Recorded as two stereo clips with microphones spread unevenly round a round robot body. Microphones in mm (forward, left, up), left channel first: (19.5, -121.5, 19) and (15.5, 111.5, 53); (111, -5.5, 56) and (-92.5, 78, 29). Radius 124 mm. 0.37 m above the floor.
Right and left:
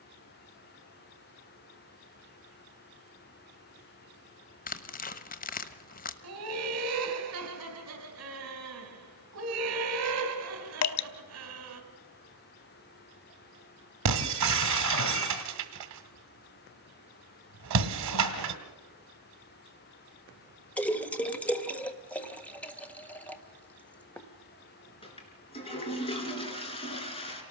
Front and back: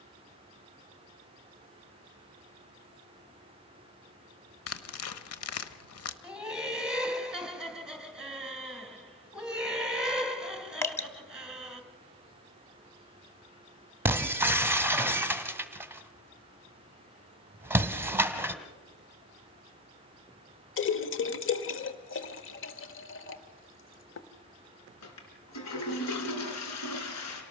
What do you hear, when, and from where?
4.7 s tearing paper: 40° right, 1.3 m
6.2 s laughter: 75° left, 3 m
10.8 s dripping: 105° right, 1.0 m
14.1 s breaking glass: 80° left, 1.5 m
20.8 s a splash: 15° right, 1.4 m
25.0 s a toilet flushing: 20° right, 4 m